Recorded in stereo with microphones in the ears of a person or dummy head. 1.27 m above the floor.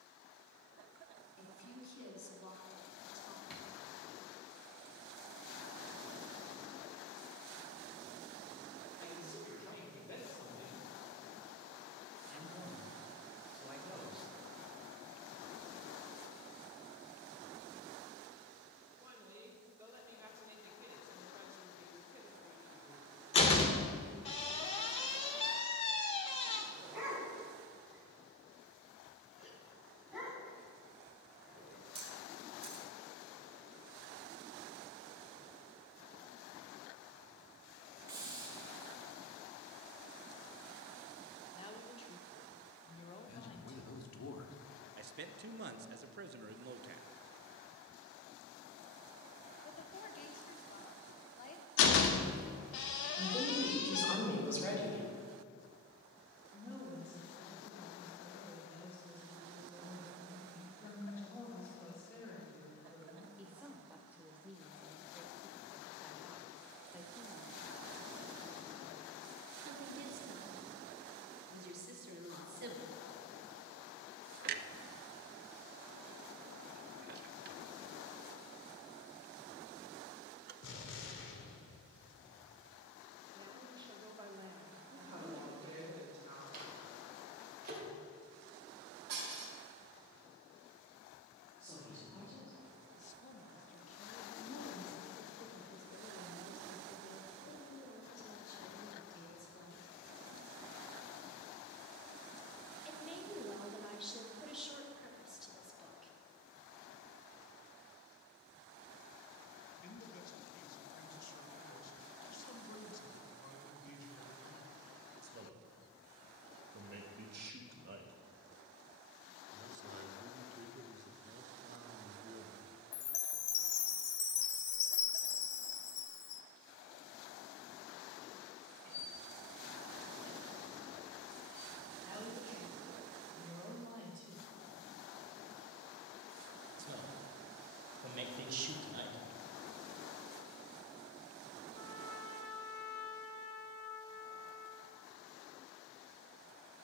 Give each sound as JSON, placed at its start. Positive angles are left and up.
{"t": 1.4, "sound": "a woman speaking", "side_deg": 75, "distance_m": 2.5}
{"t": 3.5, "sound": "a thud", "side_deg": 0, "distance_m": 0.8}
{"t": 9.0, "sound": "a man speaking", "side_deg": 15, "distance_m": 3.5}
{"t": 12.3, "sound": "a man speaking", "side_deg": 0, "distance_m": 1.4}
{"t": 19.0, "sound": "a woman speaking", "side_deg": -15, "distance_m": 1.7}
{"t": 23.3, "sound": "a door slam", "side_deg": 30, "distance_m": 0.8}
{"t": 26.7, "sound": "a dog barking", "side_deg": -5, "distance_m": 3.5}
{"t": 31.9, "sound": "a camera shutter", "side_deg": -30, "distance_m": 1.2}
{"t": 38.1, "sound": "a hiss", "side_deg": -20, "distance_m": 1.4}
{"t": 41.5, "sound": "a woman speaking", "side_deg": 30, "distance_m": 0.7}
{"t": 43.3, "sound": "a man speaking", "side_deg": 85, "distance_m": 0.9}
{"t": 45.0, "sound": "a man speaking", "side_deg": -55, "distance_m": 0.6}
{"t": 49.6, "sound": "a woman speaking", "side_deg": 45, "distance_m": 0.7}
{"t": 51.8, "sound": "a door slam", "side_deg": 60, "distance_m": 0.8}
{"t": 53.2, "sound": "a woman speaking", "side_deg": 10, "distance_m": 2.5}
{"t": 56.5, "sound": "a woman speaking", "side_deg": 10, "distance_m": 1.9}
{"t": 63.4, "sound": "a woman speaking", "side_deg": -10, "distance_m": 0.9}
{"t": 69.7, "sound": "a woman speaking", "side_deg": -55, "distance_m": 1.1}
{"t": 74.4, "sound": "a clunk", "side_deg": -50, "distance_m": 0.5}
{"t": 80.6, "sound": "an explosion", "side_deg": 60, "distance_m": 1.0}
{"t": 83.3, "sound": "a woman speaking", "side_deg": -20, "distance_m": 0.9}
{"t": 84.9, "sound": "a woman speaking", "side_deg": -35, "distance_m": 3.0}
{"t": 86.5, "sound": "a microwave", "side_deg": -50, "distance_m": 2.0}
{"t": 89.1, "sound": "dishes clattering", "side_deg": -85, "distance_m": 2.5}
{"t": 91.6, "sound": "a woman speaking", "side_deg": 15, "distance_m": 3.0}
{"t": 93.0, "sound": "a woman speaking", "side_deg": 40, "distance_m": 0.9}
{"t": 94.4, "sound": "a woman speaking", "side_deg": 65, "distance_m": 0.9}
{"t": 97.4, "sound": "a woman speaking", "side_deg": 20, "distance_m": 3.0}
{"t": 102.8, "sound": "a woman speaking", "side_deg": -5, "distance_m": 1.4}
{"t": 109.8, "sound": "a man speaking", "side_deg": 45, "distance_m": 1.2}
{"t": 115.2, "sound": "a man speaking", "side_deg": -50, "distance_m": 0.9}
{"t": 119.5, "sound": "a man speaking", "side_deg": -40, "distance_m": 0.7}
{"t": 122.9, "sound": "a chime", "side_deg": 75, "distance_m": 1.0}
{"t": 128.8, "sound": "a squeak", "side_deg": 15, "distance_m": 3.5}
{"t": 132.0, "sound": "a woman speaking", "side_deg": -15, "distance_m": 3.0}
{"t": 136.8, "sound": "a man speaking", "side_deg": -50, "distance_m": 1.2}
{"t": 141.7, "sound": "a trumpet", "side_deg": 25, "distance_m": 1.0}